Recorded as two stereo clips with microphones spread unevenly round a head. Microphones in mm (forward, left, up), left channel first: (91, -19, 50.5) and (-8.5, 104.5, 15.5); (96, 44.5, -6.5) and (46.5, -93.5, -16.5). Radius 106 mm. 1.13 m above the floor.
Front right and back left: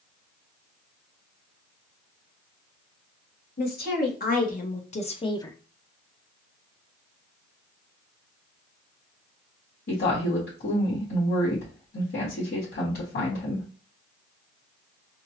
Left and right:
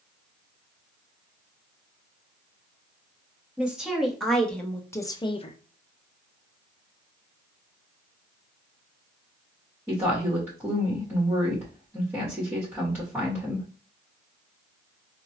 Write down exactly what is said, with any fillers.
Miss Terry eyed him with disfavor. He thought he looked gloomy and worried, and fancied he had come to find him.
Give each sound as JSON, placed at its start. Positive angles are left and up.
{"t": 3.6, "sound": "a woman speaking", "azimuth_deg": -25, "distance_m": 1.9}
{"t": 9.9, "sound": "a woman speaking", "azimuth_deg": -35, "distance_m": 1.8}